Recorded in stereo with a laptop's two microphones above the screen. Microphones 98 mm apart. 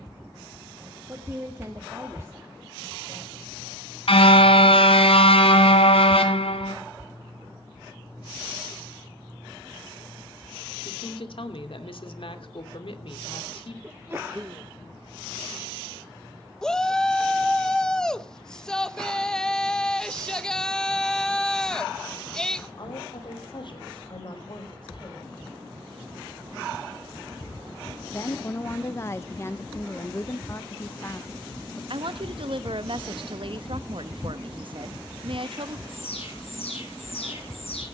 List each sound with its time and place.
1.1 s a woman speaking: 25° right (ahead or behind), 1.4 m
4.1 s a car horn: 75° left (ahead or behind), 3 m
10.8 s a woman speaking: 65° left (ahead or behind), 2.5 m
13.8 s a sneeze: 25° right (ahead or behind), 0.5 m
16.6 s a shout: 5° left (ahead or behind), 0.8 m
22.8 s a woman speaking: 55° left (ahead or behind), 5.5 m
28.1 s a woman speaking: 25° left (ahead or behind), 0.6 m
31.9 s a woman speaking: 60° right (ahead or behind), 0.8 m
35.9 s an alarm: 80° left, 8 m